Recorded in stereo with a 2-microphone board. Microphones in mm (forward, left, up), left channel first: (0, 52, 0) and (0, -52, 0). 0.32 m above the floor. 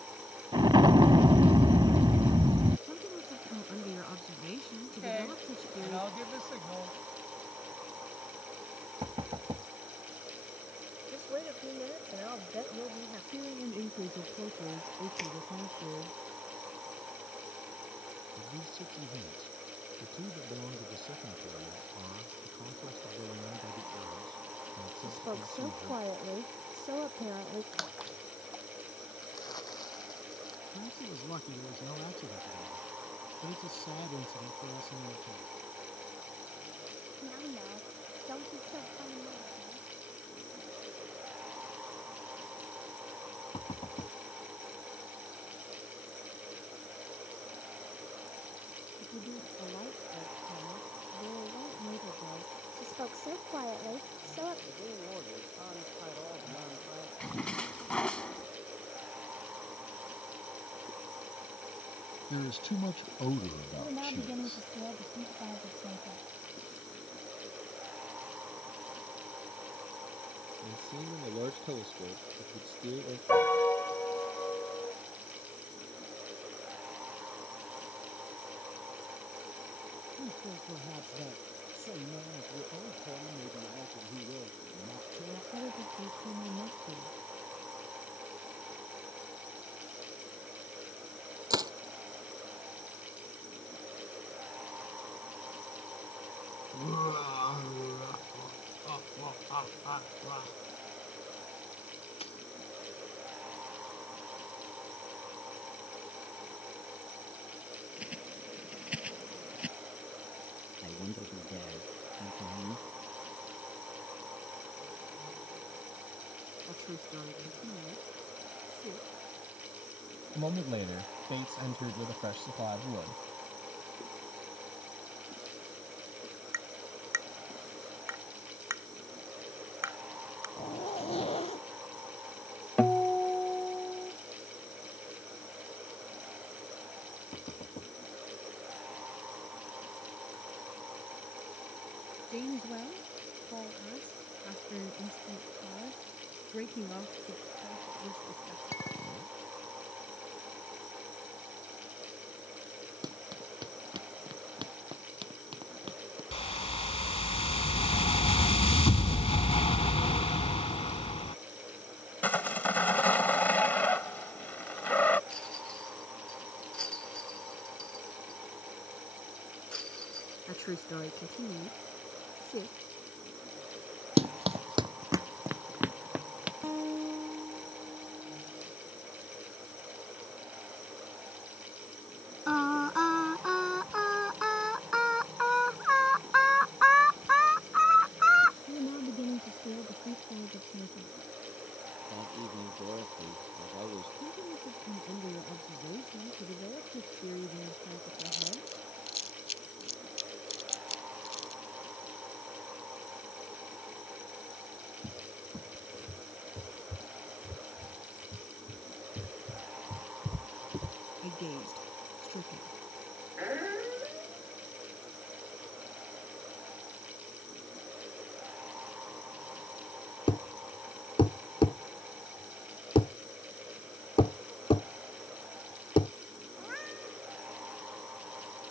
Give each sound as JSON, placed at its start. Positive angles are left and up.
{"t": 0.5, "sound": "an explosion", "side_deg": -45}
{"t": 2.9, "sound": "a woman speaking", "side_deg": 0}
{"t": 5.0, "sound": "a woman speaking", "side_deg": -5}
{"t": 9.0, "sound": "knocking", "side_deg": -50}
{"t": 11.1, "sound": "a woman speaking", "side_deg": -20}
{"t": 13.3, "sound": "a woman speaking", "side_deg": -25}
{"t": 15.2, "sound": "crushing", "side_deg": 0}
{"t": 18.4, "sound": "a man speaking", "side_deg": -45}
{"t": 25.0, "sound": "a woman speaking", "side_deg": -40}
{"t": 27.7, "sound": "a splash", "side_deg": -5}
{"t": 29.2, "sound": "crumpling", "side_deg": 35}
{"t": 30.7, "sound": "a man speaking", "side_deg": 60}
{"t": 37.2, "sound": "a woman speaking", "side_deg": -20}
{"t": 43.5, "sound": "knocking", "side_deg": 55}
{"t": 49.0, "sound": "a woman speaking", "side_deg": 50}
{"t": 52.7, "sound": "a woman speaking", "side_deg": -30}
{"t": 54.7, "sound": "a man speaking", "side_deg": -20}
{"t": 57.2, "sound": "a splash", "side_deg": 10}
{"t": 62.3, "sound": "a man speaking", "side_deg": 60}
{"t": 63.8, "sound": "a woman speaking", "side_deg": -5}
{"t": 70.6, "sound": "a man speaking", "side_deg": -55}
{"t": 73.3, "sound": "a piano", "side_deg": 20}
{"t": 80.2, "sound": "a man speaking", "side_deg": -25}
{"t": 85.5, "sound": "a woman speaking", "side_deg": -45}
{"t": 91.5, "sound": "crushing", "side_deg": -35}
{"t": 96.7, "sound": "laughter", "side_deg": 55}
{"t": 102.2, "sound": "a dropped coin", "side_deg": 65}
{"t": 108.0, "sound": "a bird", "side_deg": -10}
{"t": 110.8, "sound": "a man speaking", "side_deg": 15}
{"t": 116.7, "sound": "a woman speaking", "side_deg": -35}
{"t": 120.3, "sound": "a man speaking", "side_deg": -55}
{"t": 126.5, "sound": "tapping", "side_deg": -25}
{"t": 130.6, "sound": "a zipper", "side_deg": 65}
{"t": 132.8, "sound": "a guitar", "side_deg": 10}
{"t": 137.3, "sound": "knocking", "side_deg": 65}
{"t": 142.3, "sound": "a woman speaking", "side_deg": 10}
{"t": 148.7, "sound": "a clink", "side_deg": 30}
{"t": 153.0, "sound": "running footsteps", "side_deg": -40}
{"t": 156.3, "sound": "a whoosh", "side_deg": 70}
{"t": 162.2, "sound": "sawing", "side_deg": 15}
{"t": 165.3, "sound": "a rattle", "side_deg": 10}
{"t": 170.5, "sound": "a woman speaking", "side_deg": 30}
{"t": 174.2, "sound": "running footsteps", "side_deg": -70}
{"t": 176.6, "sound": "a guitar", "side_deg": -20}
{"t": 182.5, "sound": "singing", "side_deg": -5}
{"t": 188.7, "sound": "a woman speaking", "side_deg": 50}
{"t": 192.1, "sound": "a man speaking", "side_deg": -45}
{"t": 194.2, "sound": "a woman speaking", "side_deg": 45}
{"t": 198.2, "sound": "chewing", "side_deg": 65}
{"t": 205.0, "sound": "a cupboard door", "side_deg": -25}
{"t": 211.2, "sound": "a woman speaking", "side_deg": 70}
{"t": 213.4, "sound": "a squeak", "side_deg": -20}
{"t": 220.3, "sound": "a thud", "side_deg": 50}
{"t": 226.6, "sound": "a cat meowing", "side_deg": 0}